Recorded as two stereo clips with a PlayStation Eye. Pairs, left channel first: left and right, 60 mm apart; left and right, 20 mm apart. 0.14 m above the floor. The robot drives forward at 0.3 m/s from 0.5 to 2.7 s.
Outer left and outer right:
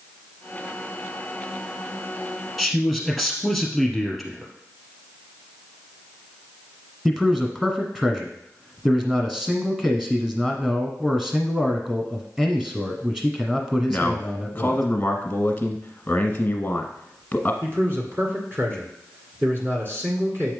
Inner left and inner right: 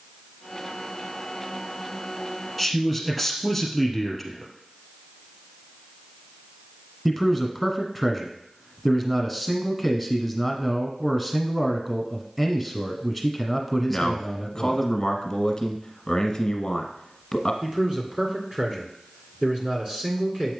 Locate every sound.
2.6 s a man speaking: centre (ahead or behind), 1.6 m
7.0 s a man speaking: 5° right (ahead or behind), 1.3 m
13.9 s a man speaking: 25° left (ahead or behind), 1.1 m
17.6 s a man speaking: 40° right (ahead or behind), 2 m